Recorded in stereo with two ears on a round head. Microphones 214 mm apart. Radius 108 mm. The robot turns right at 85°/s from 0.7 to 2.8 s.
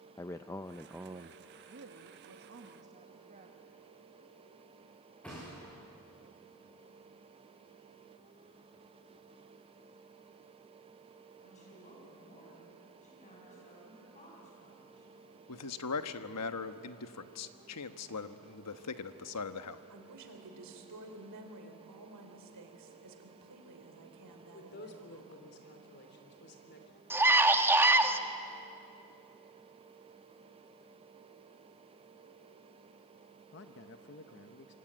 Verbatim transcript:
I read on and on. With his direction a matter of indifference, chance led him into the thicket at the side of the house. I wish I could destroy the memory of all my mistakes as completely as I can. That with those political miscalculations was connected. I'd better from the ground.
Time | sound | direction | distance
0.2 | a man speaking | 165° left | 0.5 m
1.7 | a woman speaking | 130° right | 1.5 m
5.2 | a thud | 5° left (ahead or behind) | 9.5 m
11.4 | a woman speaking | 30° left (ahead or behind) | 8.5 m
15.5 | a man speaking | 70° left (ahead or behind) | 1.1 m
19.9 | a woman speaking | 80° right | 3.5 m
24.5 | a woman speaking | 45° left (ahead or behind) | 3.5 m
27.1 | a scream | 10° right (ahead or behind) | 1.7 m
33.5 | a man speaking | 50° left (ahead or behind) | 0.8 m